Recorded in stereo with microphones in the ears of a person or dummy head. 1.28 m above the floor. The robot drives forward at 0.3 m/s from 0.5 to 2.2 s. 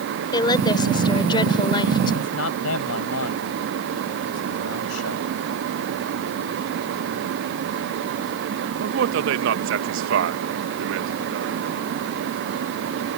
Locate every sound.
0.3 s a woman speaking: 25° left (ahead or behind); by 2.1 s 30° left (ahead or behind)
2.2 s a man speaking: 80° left
8.8 s a man speaking: 65° right (ahead or behind)